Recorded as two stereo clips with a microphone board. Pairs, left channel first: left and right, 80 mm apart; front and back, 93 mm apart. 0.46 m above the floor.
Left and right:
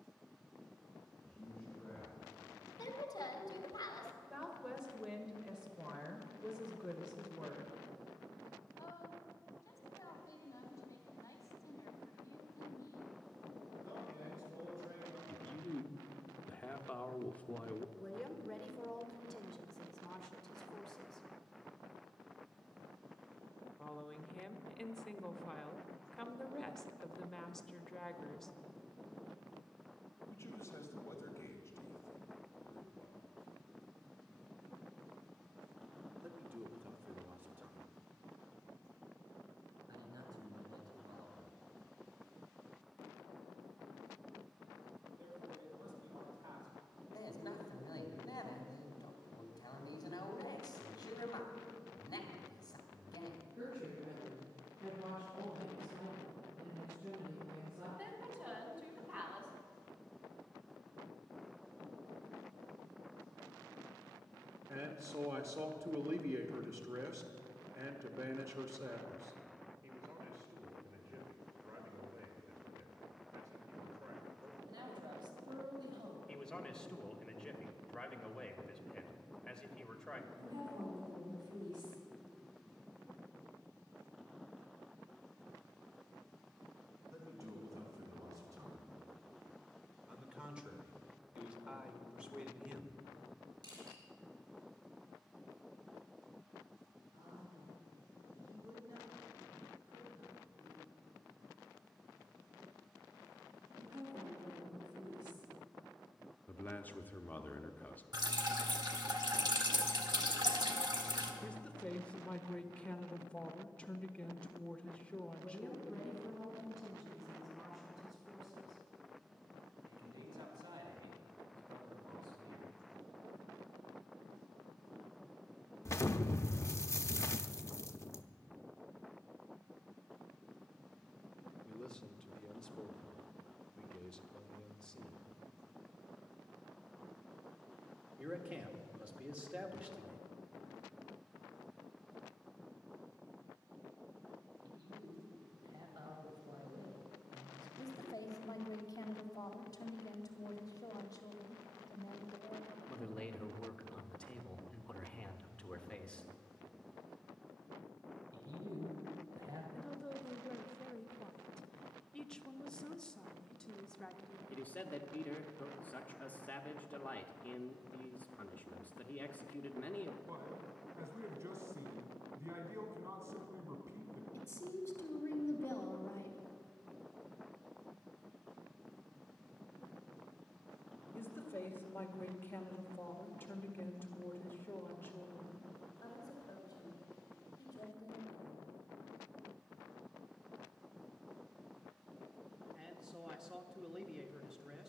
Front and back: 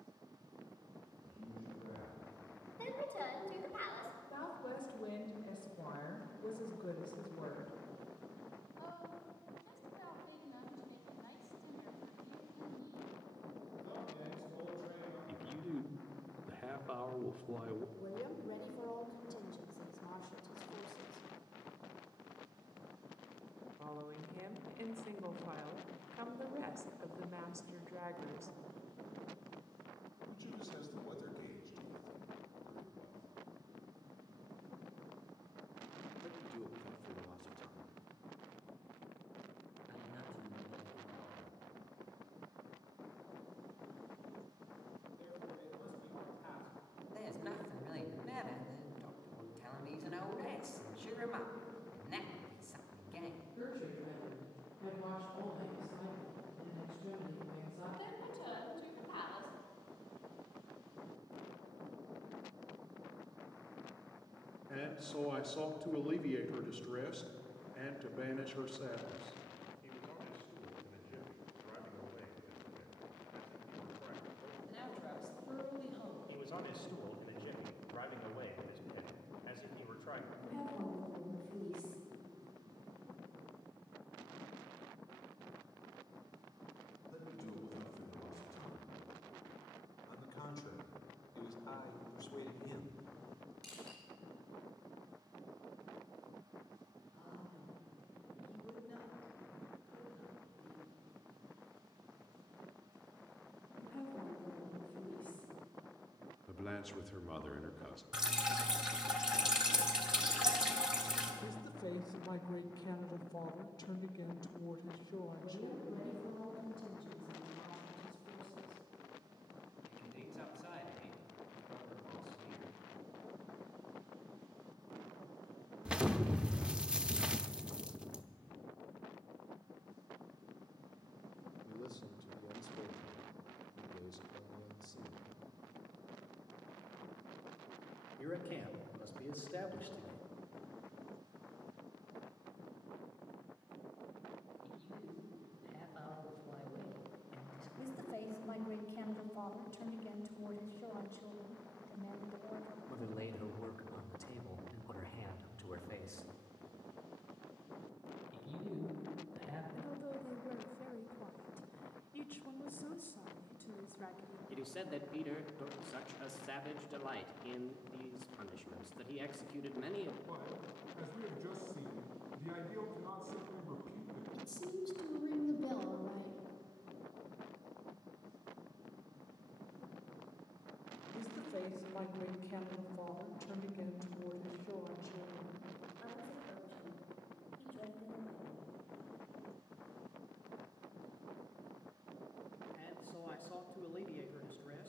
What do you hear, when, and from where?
1.2 s a man speaking: 15° left, 4.5 m
2.8 s a woman speaking: 70° left, 2.5 m
4.3 s a woman speaking: 10° right, 1.4 m
8.8 s a woman speaking: 50° left, 3 m
13.8 s a man speaking: 40° right, 6 m
15.3 s a man speaking: 125° left, 0.7 m
18.0 s a woman speaking: 5° left, 1.6 m
23.8 s a woman speaking: 170° left, 0.8 m
30.3 s a man speaking: 40° left, 2 m
36.2 s a man speaking: 75° right, 0.8 m
39.9 s a man speaking: 110° right, 3 m
45.2 s a man speaking: 70° right, 3.5 m
47.1 s a man speaking: 85° left, 2.5 m
53.5 s a woman speaking: 35° right, 7 m
58.0 s a woman speaking: 20° right, 3 m
64.7 s a man speaking: 85° right, 0.8 m
69.8 s a man speaking: 60° right, 1.5 m
74.7 s a man speaking: 80° right, 2 m
76.3 s a man speaking: 10° left, 1.6 m
80.4 s a woman speaking: 80° right, 5 m
87.1 s a man speaking: 50° right, 4 m
90.1 s a man speaking: 15° right, 1.4 m
93.6 s crushing: 85° right, 5.5 m
97.1 s a woman speaking: 75° right, 5.5 m
103.8 s a woman speaking: 75° right, 3 m
106.5 s a man speaking: 85° left, 0.7 m
108.1 s dripping: 100° right, 1.8 m
111.4 s a woman speaking: 20° left, 1.1 m
115.4 s a woman speaking: 5° right, 5 m
119.8 s a man speaking: 90° right, 3 m
125.8 s an explosion: 105° left, 0.5 m
131.7 s a man speaking: 10° left, 1.0 m
138.2 s a man speaking: 40° right, 1.4 m
144.6 s a man speaking: 80° right, 2 m
147.8 s a woman speaking: 60° left, 2 m
152.9 s a man speaking: 20° left, 1.1 m
158.3 s a man speaking: 105° right, 2.5 m
159.8 s a woman speaking: 20° left, 0.7 m
164.5 s a man speaking: 80° left, 0.7 m
170.2 s a man speaking: 130° right, 1.5 m
174.3 s a woman speaking: 35° left, 2.5 m
181.1 s a woman speaking: 40° left, 1.8 m
186.0 s a woman speaking: 65° left, 2.5 m
192.8 s a man speaking: 25° right, 1.0 m